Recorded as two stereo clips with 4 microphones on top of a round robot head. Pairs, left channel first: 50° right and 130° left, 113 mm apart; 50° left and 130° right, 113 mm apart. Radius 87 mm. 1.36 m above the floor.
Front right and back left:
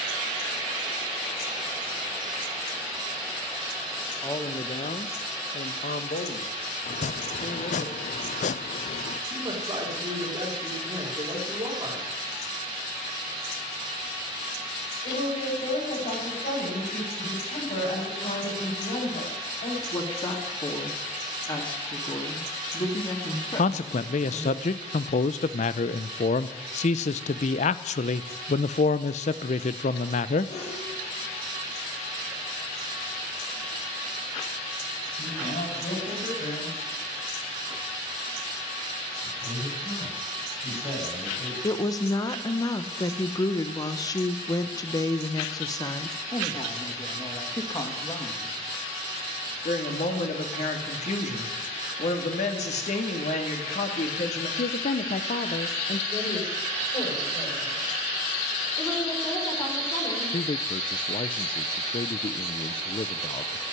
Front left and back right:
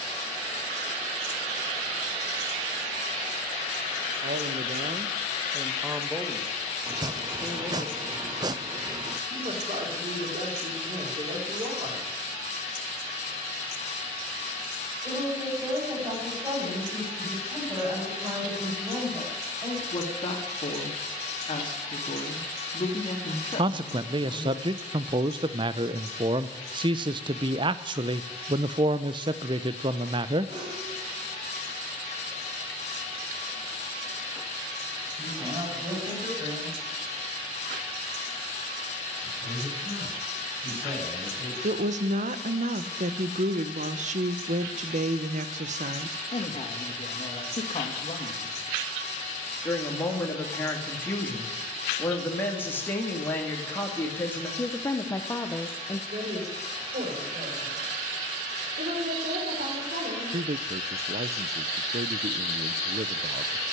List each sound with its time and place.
4.2 s a man speaking: 120° right, 1.2 m; by 7.9 s 25° right, 3 m
6.9 s chopping: 70° right, 0.7 m
9.3 s a man speaking: 170° right, 4.5 m
15.0 s a woman speaking: 65° right, 9 m
19.9 s a woman speaking: straight ahead, 2.5 m
23.6 s a man speaking: 75° right, 0.6 m
30.5 s a sneeze: 70° right, 8 m
35.2 s a man speaking: 65° right, 9 m
39.1 s a man speaking: 85° right, 8.5 m
41.6 s a woman speaking: 110° right, 1.1 m
46.3 s a man speaking: 10° left, 3 m
49.6 s a woman speaking: 25° right, 2.5 m
54.6 s a woman speaking: 20° right, 0.9 m
56.1 s a woman speaking: 105° right, 7 m
58.8 s a woman speaking: 110° right, 5 m
60.3 s a man speaking: 100° right, 0.5 m